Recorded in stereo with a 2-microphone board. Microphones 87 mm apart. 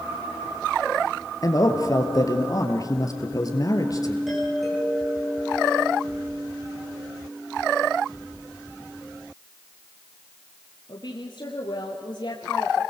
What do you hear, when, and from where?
1.4 s a man speaking: 40° left (ahead or behind), 2.5 m
4.3 s a doorbell: centre (ahead or behind), 8 m
10.9 s a woman speaking: 55° left (ahead or behind), 2.5 m